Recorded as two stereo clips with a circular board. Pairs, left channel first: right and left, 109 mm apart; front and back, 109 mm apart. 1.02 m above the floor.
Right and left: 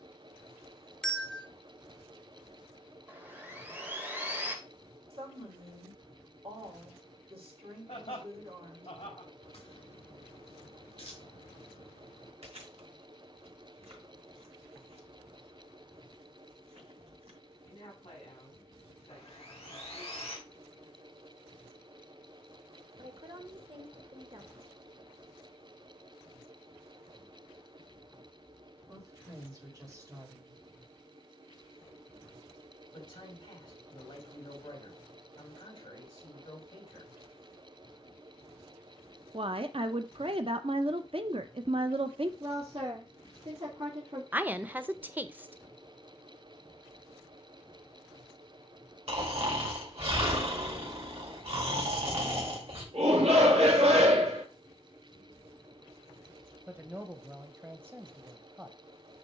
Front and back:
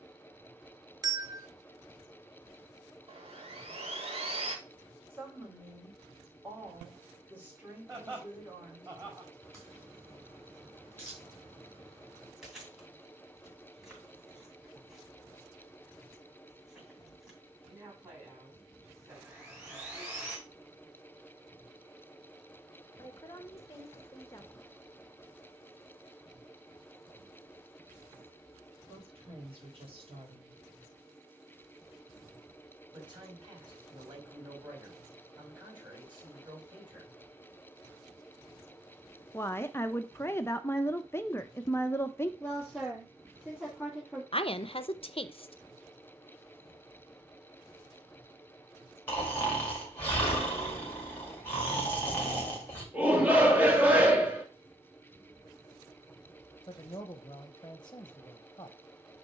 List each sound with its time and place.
1.0 s a bell: 170° right, 0.6 m
3.1 s sawing: 160° left, 1.5 m
5.1 s a woman speaking: 105° left, 3 m
7.9 s laughter: 120° right, 4.5 m
9.4 s a crack: 110° right, 4 m
12.4 s chewing: 95° left, 2.5 m
17.7 s a woman speaking: 115° right, 4 m
19.1 s sawing: 110° right, 4 m
23.0 s a woman speaking: 60° left, 1.3 m
28.9 s a woman speaking: 150° left, 2.0 m
32.9 s a man speaking: 135° right, 5 m
39.3 s a woman speaking: 65° left, 0.5 m
42.4 s a woman speaking: 105° left, 1.8 m
44.3 s a woman speaking: 20° left, 0.6 m
49.1 s snoring: 75° left, 2.5 m
52.9 s a shout: 105° left, 1.9 m
56.7 s a man speaking: 25° left, 0.9 m